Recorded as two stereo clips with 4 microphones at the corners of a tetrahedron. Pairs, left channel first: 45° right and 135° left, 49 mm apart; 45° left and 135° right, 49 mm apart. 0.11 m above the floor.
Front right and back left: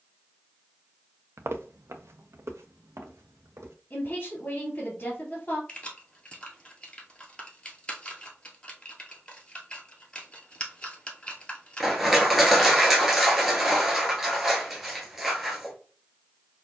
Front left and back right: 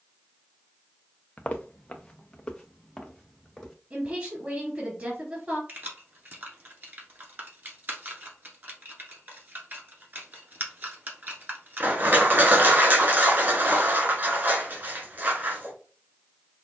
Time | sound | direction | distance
1.4 | footsteps | 110° left | 0.7 m
3.9 | a woman speaking | 90° right | 2.5 m
5.7 | keys jangling | 105° right | 1.3 m
11.8 | crushing | 140° right | 1.1 m